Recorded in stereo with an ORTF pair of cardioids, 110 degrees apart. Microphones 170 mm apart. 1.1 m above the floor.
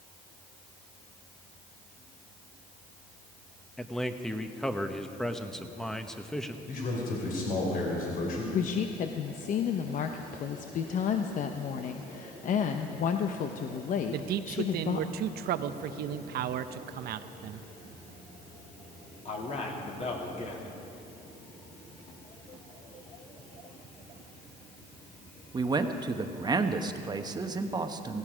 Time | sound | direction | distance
3.8 | a man speaking | 5° left | 1.0 m
6.7 | a man speaking | 55° left | 4 m
8.5 | a woman speaking | 50° left | 0.8 m
14.1 | a man speaking | 65° right | 0.8 m
19.2 | a man speaking | 40° left | 3 m
25.5 | a man speaking | 25° right | 1.1 m